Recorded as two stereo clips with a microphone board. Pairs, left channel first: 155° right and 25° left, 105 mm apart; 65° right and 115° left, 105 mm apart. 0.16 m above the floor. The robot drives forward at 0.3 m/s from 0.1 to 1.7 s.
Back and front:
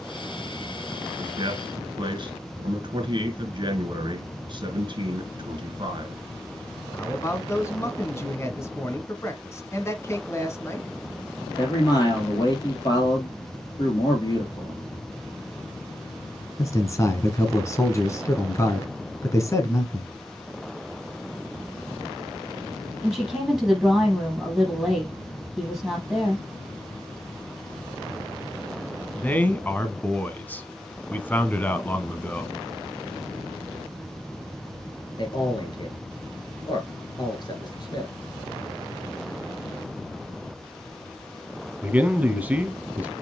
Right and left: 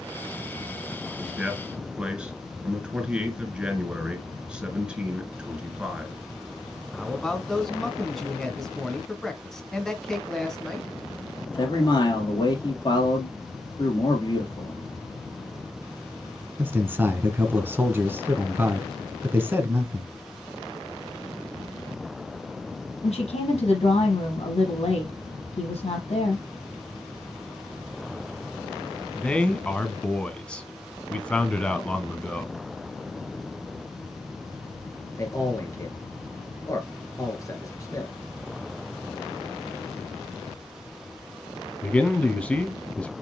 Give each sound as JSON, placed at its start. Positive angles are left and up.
{"t": 1.2, "sound": "a man speaking", "azimuth_deg": 30, "distance_m": 2.5}
{"t": 6.9, "sound": "a man speaking", "azimuth_deg": -145, "distance_m": 1.5}
{"t": 11.5, "sound": "a man speaking", "azimuth_deg": -110, "distance_m": 4.0}
{"t": 16.6, "sound": "a man speaking", "azimuth_deg": 170, "distance_m": 1.9}
{"t": 23.0, "sound": "a woman speaking", "azimuth_deg": -70, "distance_m": 5.0}
{"t": 29.1, "sound": "a man speaking", "azimuth_deg": -125, "distance_m": 1.0}
{"t": 35.2, "sound": "a man speaking", "azimuth_deg": -120, "distance_m": 2.5}
{"t": 41.8, "sound": "a man speaking", "azimuth_deg": -15, "distance_m": 1.1}